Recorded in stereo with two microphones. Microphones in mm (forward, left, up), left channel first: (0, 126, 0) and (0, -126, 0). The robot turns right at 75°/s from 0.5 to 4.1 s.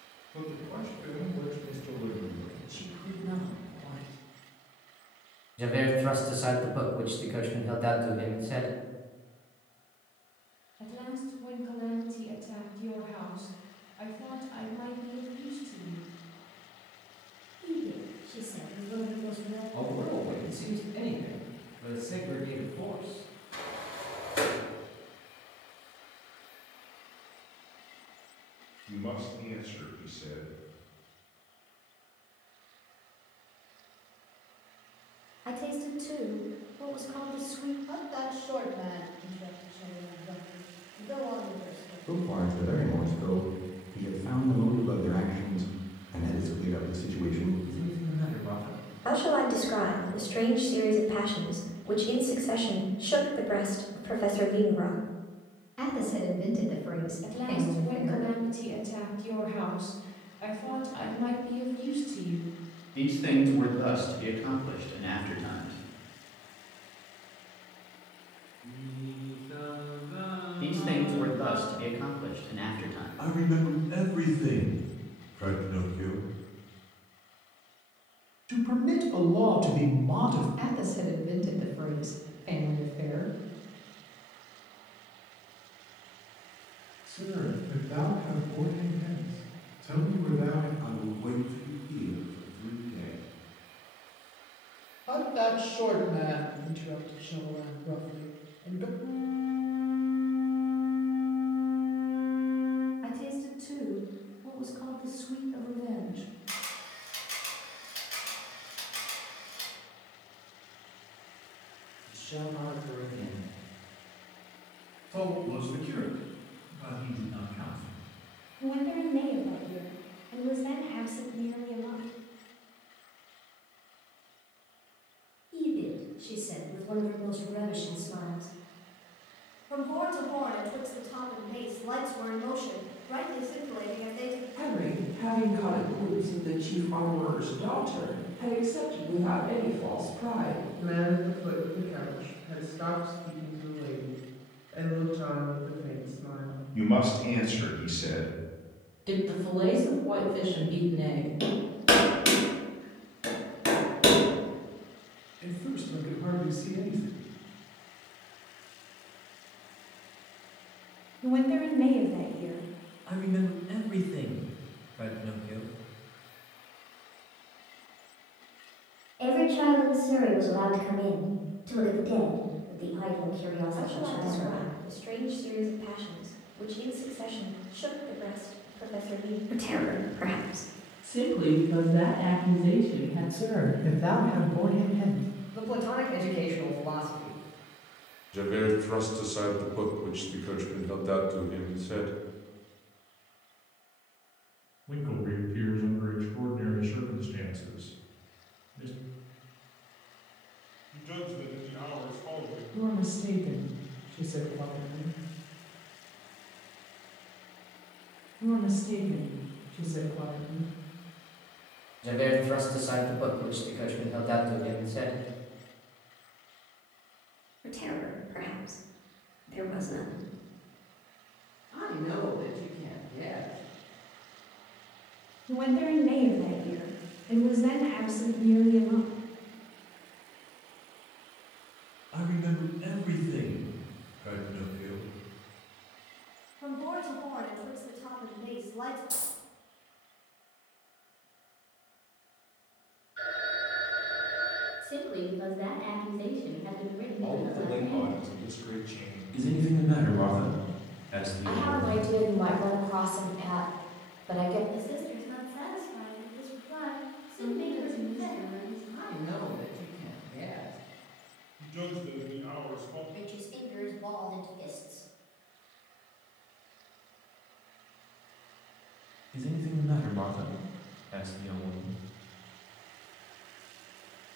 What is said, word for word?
Quando eu acho que eu não gosto desse overview. She could not. Why? Javert thrust aside the book which the coachman held out to him and said, "At last, when calamity attacked your house, I thought I might be of use to you." "You did," she said, as though it was well. A whirlwind seems anything but a segregated force. "You must answer," he said. "I tasted too. What was called the sweet..." "Not that short, man," interrupted Chevalier roughly. "Go on with your story." So far as the very Morse go, he had found the motive of their actions, and that has cleared up the situation. Is anything the matter, Prophet? How shall I describe the strange series of passions which in succession shook the breast of Professor Liedenbrock? Athos had invented the phrase, "At last, when calamity attacked your house, I thought I might be of use to you." These things were thus to be accomplished in after times. These things were thus to be accomplished in after times. "I remember everything," cried Pinocchio. To permit a law to be modified. Athos had invented the phrase, "family affair." "Sir, if thou have fourteen pence, tell me where thou art. I will wait for you here for three days." "Cut that short, man," interrupted Chauvelin roughly, "and go..." "I tasted too what was called the sweet of revenge." "It shall not occur again." So was the curate. But he did not count. "Went there in May of that year, and was then absent nearly a month." "He did," she said, with one of her most ravishing smiles. From horn to horn, atwixt the top and base, lights were in motion, brightly scintillating as they did. Henry, having caught a glimpse of the chief armorer's daughter, had accepted without any false pride. The man at the foot of the couch had stopped speaking to the lady, and looked on with a faint smile. "You must answer," he said. "Did the fillets of whitefish and beaten egg..." At first I could hardly see anything. "You went there in May of that year." "I remember everything," cried Pinocchio. "Every child in the Surrey was allowed to come in, to look at the dead, with the idle curiosity." How shall I describe the strange series of passions which in succession shook the breast of Professor Lee? For terror, perhaps. Simply because that accusation had served. "If thou have borne him hence." The Platonic educational philosophy. Javert thrust aside the book which the coachman held out to him and said, "Winkle reappears under extraordinary circumstances. Mister You judge that in the hours following." "You are mistaken," she said quietly. "You are mistaken," she said quietly. Javert thrust aside the book which the coachman held out to him and said, "For terror, perhaps. There was none." "I know that you can't guess." "You went there in May of that year, and was then absent nearly a month." "I remember everything," cried Pinocchio. From horn to horn, atwixt the top and base, lights. Simply because that accusation had been written. All of the late audience of this great chain. "Is anything the matter, Martha?" asked the "I have an idea you might run across some cat, but I get the sister's not satisfied with this reply. Simply because you I know that you can't guess." "You judge that in the hours following." Rich's fingers balled into fists. "Is anything the matter, Martha?" asked the young woman.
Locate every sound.
0.3 s a man speaking: 50° right, 1.2 m; by 2.5 s 95° left, 1.2 m
2.6 s a woman speaking: 10° right (ahead or behind), 1.1 m; by 4.2 s 15° right (ahead or behind), 1.1 m
5.6 s a man speaking: 5° right (ahead or behind), 1.0 m
10.8 s a woman speaking: 20° left (ahead or behind), 1.7 m
17.6 s a woman speaking: 25° right (ahead or behind), 1.3 m
19.7 s a man speaking: 60° left (ahead or behind), 1.8 m
23.5 s a sliding door: 65° left (ahead or behind), 0.7 m
28.9 s a man speaking: 30° left (ahead or behind), 1.0 m
35.5 s a woman speaking: 15° right (ahead or behind), 0.9 m
37.9 s a woman speaking: 15° right (ahead or behind), 1.1 m
42.1 s a man speaking: 15° left (ahead or behind), 0.9 m
47.6 s a man speaking: 15° left (ahead or behind), 1.3 m
49.0 s a woman speaking: 20° left (ahead or behind), 1.0 m
55.8 s a woman speaking: 5° left (ahead or behind), 1.5 m
57.2 s a woman speaking: 30° left (ahead or behind), 1.1 m
63.0 s a man speaking: 45° left (ahead or behind), 1.4 m
68.6 s singing: 30° left (ahead or behind), 1.8 m
70.6 s a man speaking: 10° left (ahead or behind), 0.9 m
73.2 s a man speaking: 20° left (ahead or behind), 1.5 m
78.5 s a man speaking: 30° right (ahead or behind), 1.0 m
80.6 s a woman speaking: 30° right (ahead or behind), 0.9 m
87.1 s a man speaking: 25° right (ahead or behind), 1.8 m
90.8 s a man speaking: 45° left (ahead or behind), 1.4 m
95.1 s a woman speaking: 35° left (ahead or behind), 1.1 m
99.0 s a flute: 60° left (ahead or behind), 0.5 m
103.0 s a woman speaking: 5° left (ahead or behind), 1.9 m
106.5 s a camera shutter: 60° left (ahead or behind), 1.2 m
112.1 s a man speaking: 40° left (ahead or behind), 1.2 m
115.1 s a man speaking: 25° right (ahead or behind), 1.8 m
118.6 s a woman speaking: 30° left (ahead or behind), 1.2 m
125.5 s a woman speaking: 35° left (ahead or behind), 1.4 m
129.7 s a woman speaking: 30° left (ahead or behind), 1.3 m
134.6 s a woman speaking: 35° right (ahead or behind), 1.7 m
140.8 s a woman speaking: 25° right (ahead or behind), 1.5 m
146.7 s a man speaking: 35° left (ahead or behind), 1.2 m
149.1 s a woman speaking: 35° right (ahead or behind), 1.4 m
151.4 s hammering: 55° left (ahead or behind), 1.1 m
155.4 s a man speaking: 50° left (ahead or behind), 1.5 m
161.2 s a woman speaking: 5° left (ahead or behind), 1.1 m
163.1 s a man speaking: centre (ahead or behind), 1.2 m
169.2 s a woman speaking: 35° right (ahead or behind), 1.7 m
173.8 s a woman speaking: 20° right (ahead or behind), 1.0 m
179.5 s a woman speaking: 10° right (ahead or behind), 1.2 m
181.0 s a woman speaking: 40° right (ahead or behind), 1.8 m
183.3 s a man speaking: 10° left (ahead or behind), 1.1 m
185.5 s a man speaking: 15° left (ahead or behind), 1.3 m
188.3 s a man speaking: centre (ahead or behind), 0.9 m
194.9 s a man speaking: 5° left (ahead or behind), 1.5 m
200.9 s a man speaking: 5° left (ahead or behind), 1.1 m
202.7 s a woman speaking: 25° right (ahead or behind), 0.9 m
208.4 s a woman speaking: 25° left (ahead or behind), 1.6 m
212.0 s a man speaking: 20° left (ahead or behind), 1.2 m
217.6 s a woman speaking: 40° left (ahead or behind), 1.1 m
221.7 s a woman speaking: 40° right (ahead or behind), 1.8 m
225.5 s a woman speaking: 5° left (ahead or behind), 1.5 m
232.1 s a man speaking: 40° right (ahead or behind), 1.4 m
236.6 s a woman speaking: 15° left (ahead or behind), 1.9 m
239.1 s a dropped coin: 45° left (ahead or behind), 0.9 m
243.2 s a phone ringing: 65° left (ahead or behind), 1.9 m
244.8 s a woman speaking: 45° right (ahead or behind), 1.6 m
247.2 s a man speaking: 30° left (ahead or behind), 0.9 m
249.3 s a man speaking: 50° left (ahead or behind), 1.6 m
251.4 s a woman speaking: 20° right (ahead or behind), 0.9 m
254.7 s a woman speaking: 50° left (ahead or behind), 1.6 m
257.3 s a woman speaking: 55° right (ahead or behind), 1.9 m
258.9 s a woman speaking: 35° left (ahead or behind), 1.7 m
261.6 s a man speaking: 45° right (ahead or behind), 1.4 m
263.1 s a woman speaking: 40° left (ahead or behind), 1.6 m
269.3 s a man speaking: 15° right (ahead or behind), 1.0 m